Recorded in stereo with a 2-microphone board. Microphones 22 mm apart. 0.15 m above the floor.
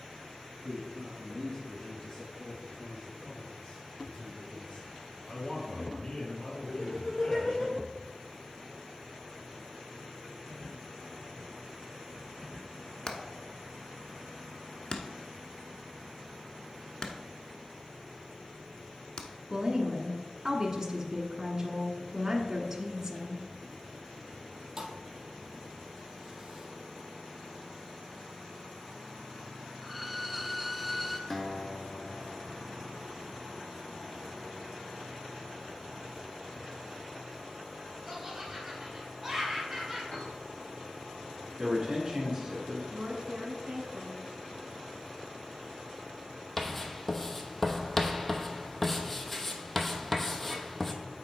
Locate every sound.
0.7 s a man speaking: 15° left (ahead or behind), 1.8 m; by 4.9 s 70° left (ahead or behind), 3.5 m
5.3 s a man speaking: 50° left (ahead or behind), 4 m
6.7 s laughter: 30° left (ahead or behind), 3.5 m
13.1 s hammering: 45° left (ahead or behind), 1.0 m
19.5 s a woman speaking: 15° right (ahead or behind), 1.4 m
24.8 s a thud: 25° right (ahead or behind), 1.5 m
29.8 s a violin: centre (ahead or behind), 0.6 m
31.3 s a guitar: 10° left (ahead or behind), 0.8 m
38.0 s laughter: 10° right (ahead or behind), 2.5 m
40.1 s a piano: 65° left (ahead or behind), 3 m
41.6 s a man speaking: 5° right (ahead or behind), 2.0 m
42.9 s a woman speaking: 35° right (ahead or behind), 1.5 m
46.6 s writing: 10° left (ahead or behind), 0.9 m